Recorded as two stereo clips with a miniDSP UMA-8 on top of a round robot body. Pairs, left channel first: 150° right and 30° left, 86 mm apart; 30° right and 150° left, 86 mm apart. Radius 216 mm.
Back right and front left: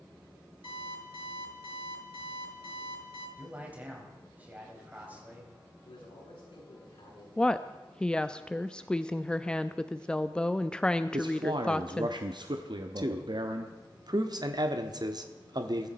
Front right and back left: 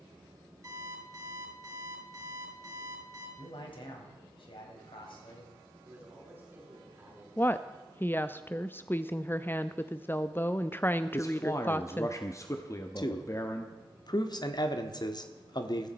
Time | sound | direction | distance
0.6 | an alarm clock | 155° right | 5 m
3.4 | a man speaking | 40° right | 4.5 m
5.8 | a man speaking | 140° right | 8.5 m
7.4 | a woman speaking | 75° right | 0.7 m
11.1 | a man speaking | 20° left | 1.2 m
13.0 | a man speaking | straight ahead | 1.4 m